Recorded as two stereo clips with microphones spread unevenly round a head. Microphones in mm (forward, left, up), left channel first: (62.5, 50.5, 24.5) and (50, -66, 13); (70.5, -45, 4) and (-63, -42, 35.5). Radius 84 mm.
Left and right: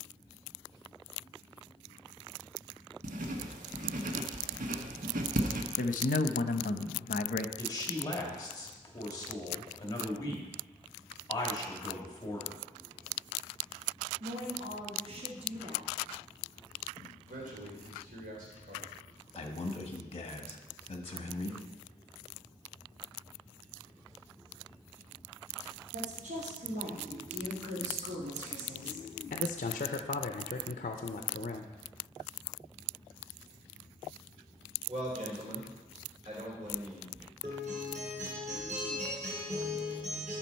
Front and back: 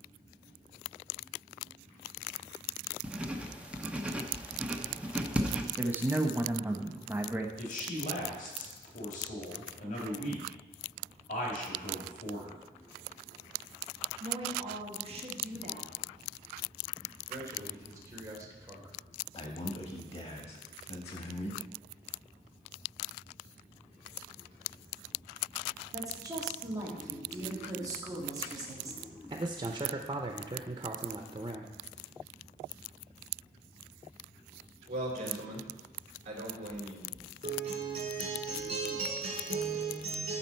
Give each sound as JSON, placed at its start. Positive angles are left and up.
{"t": 3.0, "sound": "writing", "azimuth_deg": -100, "distance_m": 1.0}
{"t": 5.8, "sound": "a man speaking", "azimuth_deg": 95, "distance_m": 0.7}
{"t": 7.6, "sound": "a man speaking", "azimuth_deg": 25, "distance_m": 3.0}
{"t": 14.2, "sound": "a woman speaking", "azimuth_deg": -135, "distance_m": 1.9}
{"t": 17.3, "sound": "a man speaking", "azimuth_deg": -115, "distance_m": 3.0}
{"t": 19.4, "sound": "a man speaking", "azimuth_deg": 45, "distance_m": 1.5}
{"t": 25.9, "sound": "a woman speaking", "azimuth_deg": -115, "distance_m": 2.5}
{"t": 29.3, "sound": "a man speaking", "azimuth_deg": 110, "distance_m": 0.5}
{"t": 34.9, "sound": "a man speaking", "azimuth_deg": -145, "distance_m": 4.0}
{"t": 37.4, "sound": "a guitar", "azimuth_deg": -145, "distance_m": 2.5}